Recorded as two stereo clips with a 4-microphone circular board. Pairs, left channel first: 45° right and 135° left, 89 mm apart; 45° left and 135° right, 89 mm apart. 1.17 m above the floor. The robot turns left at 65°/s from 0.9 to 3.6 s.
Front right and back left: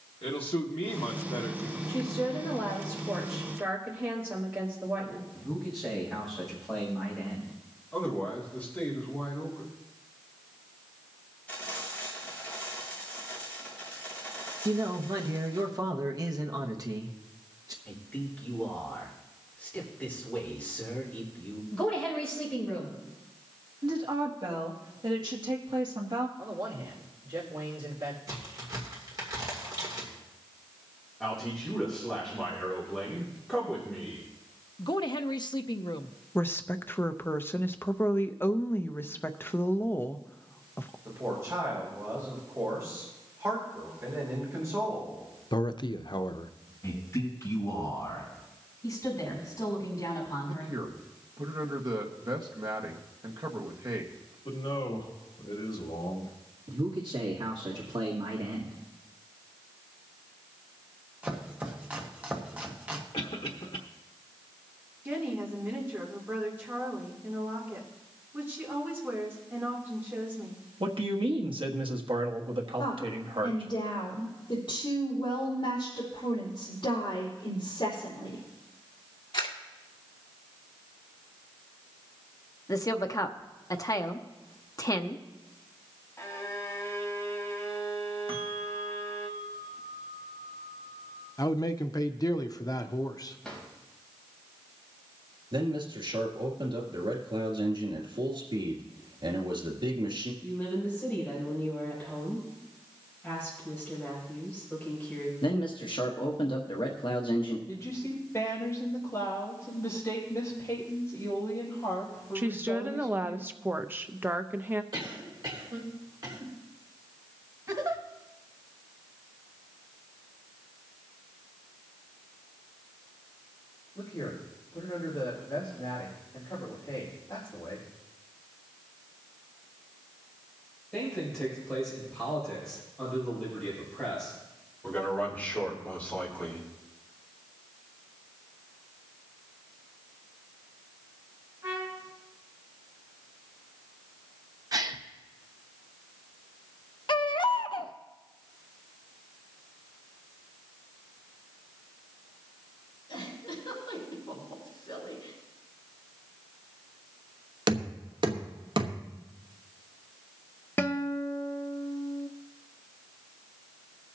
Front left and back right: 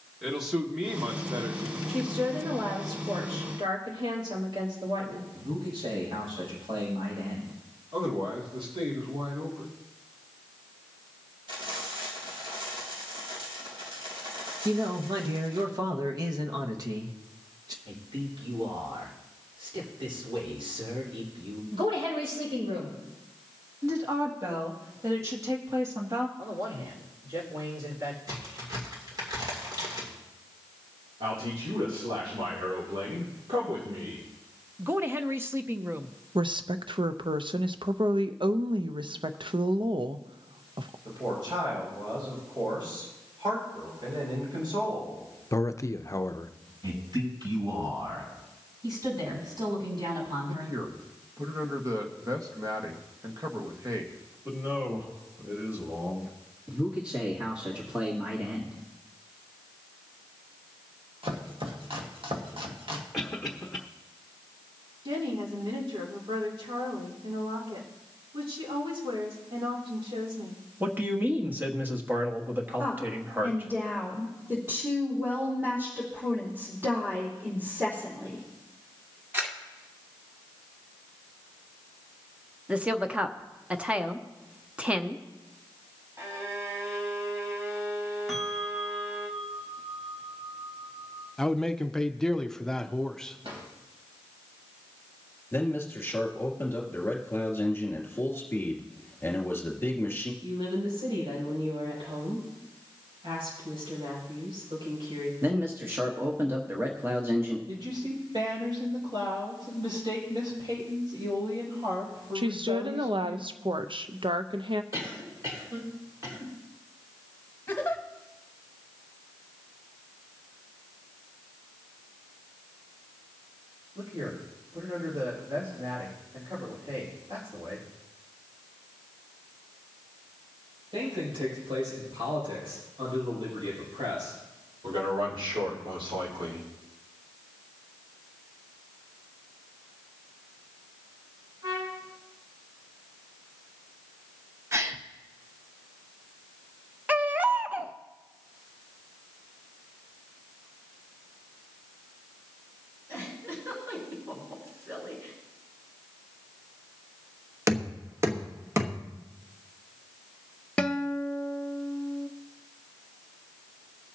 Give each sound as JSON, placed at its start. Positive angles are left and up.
{"t": 0.2, "sound": "a man speaking", "azimuth_deg": -50, "distance_m": 1.3}
{"t": 1.9, "sound": "a woman speaking", "azimuth_deg": -45, "distance_m": 3.0}
{"t": 5.3, "sound": "a man speaking", "azimuth_deg": -135, "distance_m": 6.5}
{"t": 7.9, "sound": "a man speaking", "azimuth_deg": -120, "distance_m": 2.5}
{"t": 11.5, "sound": "frying", "azimuth_deg": -120, "distance_m": 5.0}
{"t": 14.7, "sound": "a man speaking", "azimuth_deg": 180, "distance_m": 1.3}
{"t": 17.9, "sound": "a man speaking", "azimuth_deg": -120, "distance_m": 4.0}
{"t": 21.7, "sound": "a woman speaking", "azimuth_deg": -125, "distance_m": 5.0}
{"t": 23.8, "sound": "a woman speaking", "azimuth_deg": 170, "distance_m": 2.0}
{"t": 26.4, "sound": "a man speaking", "azimuth_deg": 180, "distance_m": 3.5}
{"t": 28.3, "sound": "a crack", "azimuth_deg": 180, "distance_m": 2.5}
{"t": 31.2, "sound": "a man speaking", "azimuth_deg": -135, "distance_m": 2.5}
{"t": 34.8, "sound": "a woman speaking", "azimuth_deg": -75, "distance_m": 0.6}
{"t": 36.4, "sound": "a woman speaking", "azimuth_deg": -110, "distance_m": 0.5}
{"t": 41.0, "sound": "a man speaking", "azimuth_deg": -165, "distance_m": 5.0}
{"t": 45.5, "sound": "a man speaking", "azimuth_deg": -10, "distance_m": 0.5}
{"t": 46.8, "sound": "a man speaking", "azimuth_deg": -105, "distance_m": 7.0}
{"t": 48.8, "sound": "a woman speaking", "azimuth_deg": -100, "distance_m": 6.5}
{"t": 50.5, "sound": "a man speaking", "azimuth_deg": 175, "distance_m": 1.3}
{"t": 54.5, "sound": "a man speaking", "azimuth_deg": -70, "distance_m": 2.0}
{"t": 56.7, "sound": "a man speaking", "azimuth_deg": 155, "distance_m": 2.0}
{"t": 61.2, "sound": "chopping", "azimuth_deg": -150, "distance_m": 1.5}
{"t": 63.1, "sound": "a cough", "azimuth_deg": -45, "distance_m": 1.0}
{"t": 65.0, "sound": "a woman speaking", "azimuth_deg": -160, "distance_m": 3.0}
{"t": 70.8, "sound": "a man speaking", "azimuth_deg": 155, "distance_m": 1.4}
{"t": 72.8, "sound": "a woman speaking", "azimuth_deg": -75, "distance_m": 4.0}
{"t": 79.3, "sound": "a camera shutter", "azimuth_deg": -70, "distance_m": 1.5}
{"t": 82.7, "sound": "a woman speaking", "azimuth_deg": -65, "distance_m": 0.8}
{"t": 86.2, "sound": "a violin", "azimuth_deg": -90, "distance_m": 1.5}
{"t": 88.3, "sound": "a bell", "azimuth_deg": 135, "distance_m": 1.4}
{"t": 91.4, "sound": "a man speaking", "azimuth_deg": -35, "distance_m": 0.7}
{"t": 93.4, "sound": "a drawer", "azimuth_deg": -130, "distance_m": 3.5}
{"t": 95.5, "sound": "a man speaking", "azimuth_deg": 110, "distance_m": 2.5}
{"t": 100.4, "sound": "a woman speaking", "azimuth_deg": -120, "distance_m": 6.5}
{"t": 105.4, "sound": "a man speaking", "azimuth_deg": -70, "distance_m": 1.1}
{"t": 107.7, "sound": "a woman speaking", "azimuth_deg": -105, "distance_m": 5.5}
{"t": 112.3, "sound": "a woman speaking", "azimuth_deg": -155, "distance_m": 0.6}
{"t": 114.9, "sound": "a cough", "azimuth_deg": 175, "distance_m": 3.5}
{"t": 117.7, "sound": "a giggle", "azimuth_deg": 105, "distance_m": 1.4}
{"t": 124.0, "sound": "a man speaking", "azimuth_deg": -95, "distance_m": 3.0}
{"t": 130.9, "sound": "a man speaking", "azimuth_deg": -130, "distance_m": 5.5}
{"t": 134.8, "sound": "a man speaking", "azimuth_deg": -120, "distance_m": 4.0}
{"t": 141.6, "sound": "a trumpet", "azimuth_deg": -175, "distance_m": 4.5}
{"t": 144.7, "sound": "a gasp", "azimuth_deg": 170, "distance_m": 0.7}
{"t": 147.1, "sound": "a baby crying", "azimuth_deg": -65, "distance_m": 0.5}
{"t": 153.1, "sound": "a giggle", "azimuth_deg": -75, "distance_m": 5.0}
{"t": 157.7, "sound": "knocking", "azimuth_deg": 165, "distance_m": 1.1}
{"t": 160.8, "sound": "a guitar", "azimuth_deg": -20, "distance_m": 0.7}